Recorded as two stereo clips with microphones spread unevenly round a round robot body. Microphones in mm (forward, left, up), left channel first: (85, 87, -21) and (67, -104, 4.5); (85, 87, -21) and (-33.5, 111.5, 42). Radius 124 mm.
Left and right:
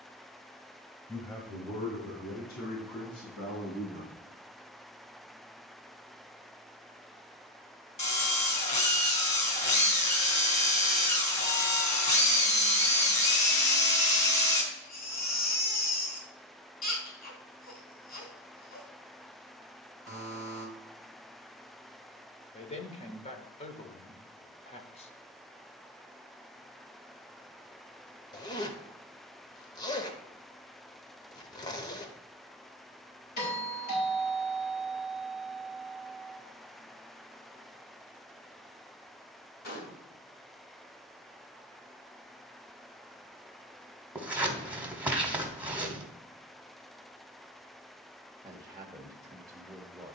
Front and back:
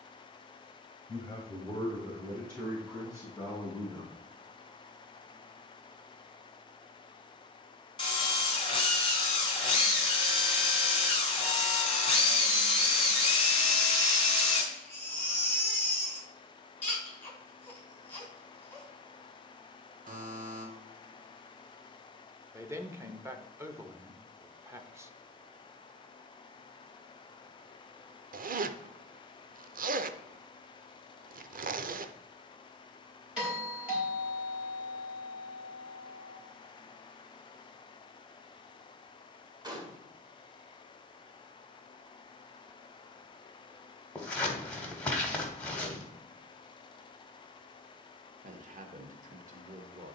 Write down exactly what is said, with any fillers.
You have the word of the hereditary prince of Valoruda. They then came back overland, perhaps. And it happened to one rock.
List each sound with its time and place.
1.1 s a man speaking: 15° left, 1.9 m; by 4.1 s 70° left, 4.5 m
8.0 s a drill: 30° left, 3.5 m
14.7 s a baby crying: 50° left, 3 m
20.1 s a buzzer: 145° left, 3 m
22.5 s a man speaking: 75° left, 1.1 m
28.3 s a zipper: 145° left, 0.5 m
33.4 s a doorbell: 75° left, 4 m
39.6 s a gunshot: 95° left, 1.9 m
44.1 s scissors: 5° right, 1.4 m
48.4 s a man speaking: 170° right, 0.9 m